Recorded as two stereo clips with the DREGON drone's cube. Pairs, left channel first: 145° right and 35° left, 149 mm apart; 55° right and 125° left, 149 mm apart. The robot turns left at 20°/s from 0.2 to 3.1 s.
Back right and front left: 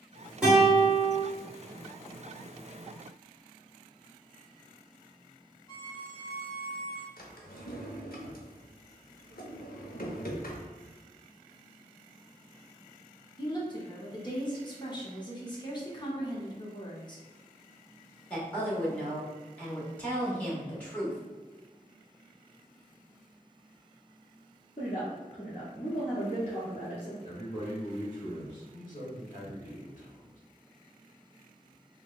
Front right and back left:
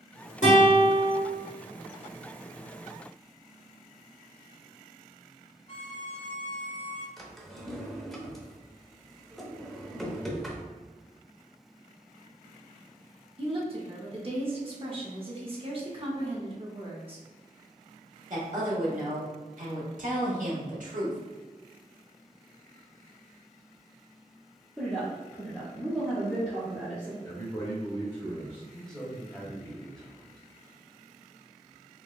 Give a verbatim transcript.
He looked at her with a dazed expression as if he scarcely comprehended her words. That other would know and would tell him the truth. Put it up, put it up. We will have a good talk about it. Everybody will leave through this. He's up and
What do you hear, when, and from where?
0.4 s a guitar: 45° right, 2.0 m; by 1.2 s 60° right, 2.0 m
5.7 s a violin: 90° right, 0.8 m
7.2 s a drawer: 145° right, 0.7 m
13.4 s a woman speaking: 165° left, 1.0 m
18.3 s a woman speaking: 135° left, 1.3 m
24.8 s a woman speaking: 140° right, 1.1 m
27.2 s a man speaking: 105° right, 1.9 m
28.7 s a man speaking: 140° right, 1.3 m